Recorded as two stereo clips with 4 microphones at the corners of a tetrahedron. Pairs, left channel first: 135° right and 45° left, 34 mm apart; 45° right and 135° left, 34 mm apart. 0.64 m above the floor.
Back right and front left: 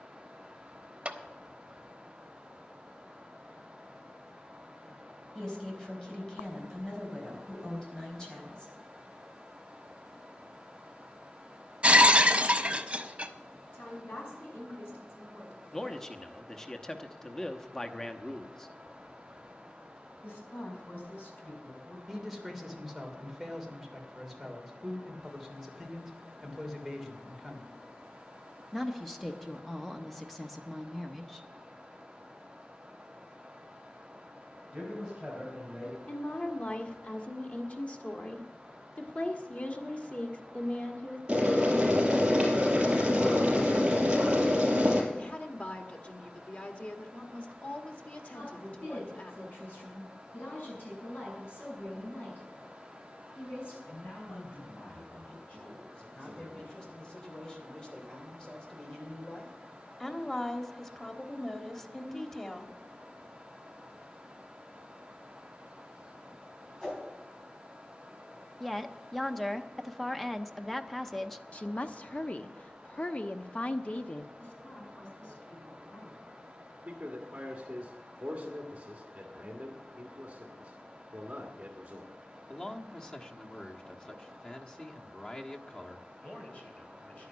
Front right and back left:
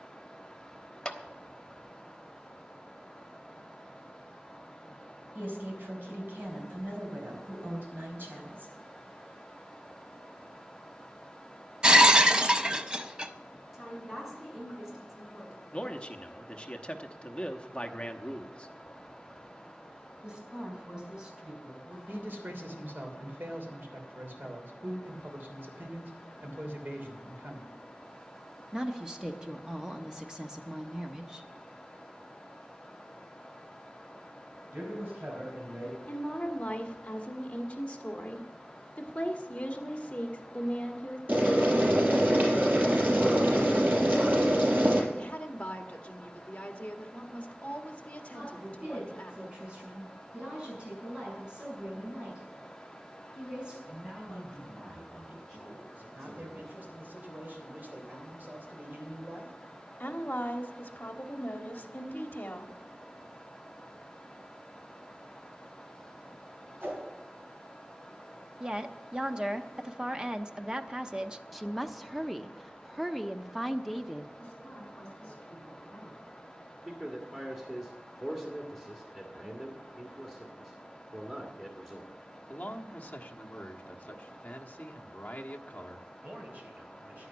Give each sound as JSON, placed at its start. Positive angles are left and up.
{"t": 1.1, "sound": "a clap", "azimuth_deg": 10, "distance_m": 1.1}
{"t": 5.3, "sound": "a woman speaking", "azimuth_deg": 155, "distance_m": 4.5}
{"t": 11.8, "sound": "breaking glass", "azimuth_deg": 75, "distance_m": 0.6}
{"t": 13.7, "sound": "a woman speaking", "azimuth_deg": -140, "distance_m": 6.5}
{"t": 15.7, "sound": "a man speaking", "azimuth_deg": -75, "distance_m": 0.9}
{"t": 20.2, "sound": "a woman speaking", "azimuth_deg": -155, "distance_m": 4.5}
{"t": 22.1, "sound": "a man speaking", "azimuth_deg": 135, "distance_m": 3.0}
{"t": 28.7, "sound": "a woman speaking", "azimuth_deg": 155, "distance_m": 1.1}
{"t": 34.7, "sound": "a man speaking", "azimuth_deg": 150, "distance_m": 4.0}
{"t": 36.1, "sound": "a woman speaking", "azimuth_deg": -95, "distance_m": 1.7}
{"t": 41.3, "sound": "boiling", "azimuth_deg": 105, "distance_m": 3.0}
{"t": 45.1, "sound": "a woman speaking", "azimuth_deg": -100, "distance_m": 1.5}
{"t": 48.3, "sound": "a woman speaking", "azimuth_deg": -160, "distance_m": 6.5}
{"t": 53.8, "sound": "a man speaking", "azimuth_deg": -155, "distance_m": 4.5}
{"t": 55.9, "sound": "a man speaking", "azimuth_deg": 160, "distance_m": 3.5}
{"t": 60.0, "sound": "a woman speaking", "azimuth_deg": -60, "distance_m": 1.3}
{"t": 66.8, "sound": "a whoosh", "azimuth_deg": 150, "distance_m": 4.0}
{"t": 68.6, "sound": "a woman speaking", "azimuth_deg": 150, "distance_m": 0.7}
{"t": 71.5, "sound": "a woman speaking", "azimuth_deg": -140, "distance_m": 0.7}
{"t": 74.4, "sound": "a woman speaking", "azimuth_deg": -115, "distance_m": 5.0}
{"t": 76.8, "sound": "a man speaking", "azimuth_deg": 70, "distance_m": 1.5}
{"t": 82.5, "sound": "a man speaking", "azimuth_deg": -80, "distance_m": 1.0}
{"t": 86.2, "sound": "a man speaking", "azimuth_deg": 180, "distance_m": 3.5}